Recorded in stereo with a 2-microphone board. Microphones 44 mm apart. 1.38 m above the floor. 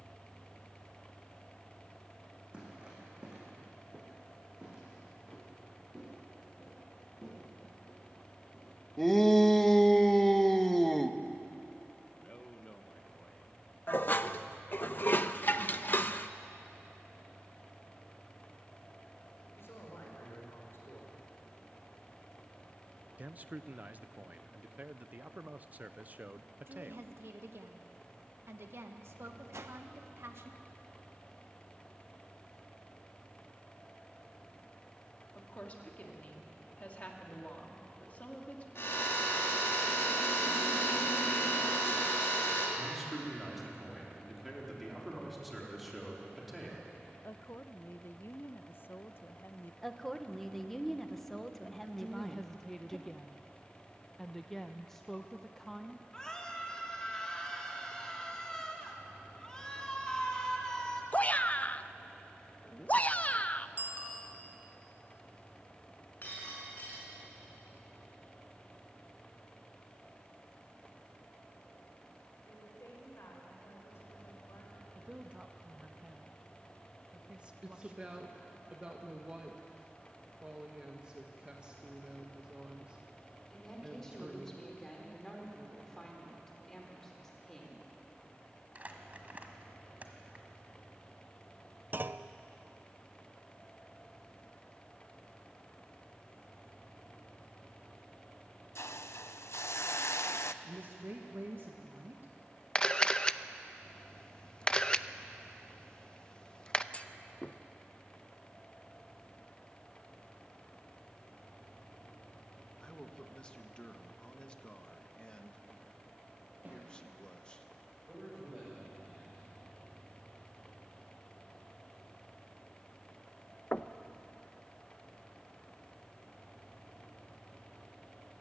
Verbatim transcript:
Kemp scrutinized the coin and declared that the uppermost surface showed a tail. He hesitated again, and again spoke with a kind of passion. Of course, pickaninny has happened along, but some of its... Kemp scrutinized the coin and declared that the uppermost surface showed a tail. Accordingly, the union of a soul to a heavenly... Accordingly, the union of a soul to a heavenly Dewey mind... hesitated again, and again spoke with a kind... Bill dropped from her hand. It's about, about my wife falling in, said casting down his arms. In that case, you will lose me again, and none of you will find me to Amherst's pain. In the great ways of light? Put Mister Durham on his guard, and here she blushed. Order to let me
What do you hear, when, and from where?
2.5 s footsteps: 20° right (ahead or behind), 5.5 m; by 8.7 s 5° right (ahead or behind), 9.5 m
9.0 s a shout: 10° left (ahead or behind), 1.1 m
12.2 s a man speaking: 25° left (ahead or behind), 1.5 m
13.9 s dishes clattering: 45° left (ahead or behind), 0.6 m
19.6 s a man speaking: 60° left (ahead or behind), 4.5 m
23.2 s a man speaking: 35° right (ahead or behind), 0.7 m
26.7 s a woman speaking: 60° right (ahead or behind), 1.8 m
29.5 s a whoosh: 75° right (ahead or behind), 1.2 m
35.4 s a woman speaking: 35° left (ahead or behind), 2.5 m
38.8 s a drill: 55° left (ahead or behind), 3.5 m
42.8 s a man speaking: centre (ahead or behind), 4 m
47.2 s a woman speaking: 50° left (ahead or behind), 0.7 m
49.8 s a woman speaking: 5° left (ahead or behind), 1.3 m
52.0 s a woman speaking: 10° left (ahead or behind), 0.7 m
56.1 s a scream: 15° left (ahead or behind), 3.5 m
61.1 s a shout: 30° left (ahead or behind), 0.6 m
63.8 s a bicycle bell: 50° right (ahead or behind), 2.5 m
66.2 s breaking glass: 40° left (ahead or behind), 6 m
72.5 s a woman speaking: 60° left (ahead or behind), 5 m
75.0 s a woman speaking: 25° right (ahead or behind), 1.6 m
77.6 s a woman speaking: 20° right (ahead or behind), 1.4 m
83.5 s a woman speaking: 10° left (ahead or behind), 4.5 m
88.8 s crumpling: 35° right (ahead or behind), 1.8 m
91.9 s a clunk: 40° right (ahead or behind), 0.5 m
98.8 s a hiss: 65° left (ahead or behind), 0.6 m
100.6 s a woman speaking: 45° right (ahead or behind), 1.7 m
102.8 s a camera shutter: 20° left (ahead or behind), 0.5 m
106.9 s a clunk: 30° left (ahead or behind), 0.5 m
112.8 s a man speaking: 20° left (ahead or behind), 1.3 m
116.7 s a snare drum: 30° right (ahead or behind), 7.5 m
118.1 s a man speaking: 15° right (ahead or behind), 7 m
123.7 s knocking: 35° left (ahead or behind), 0.6 m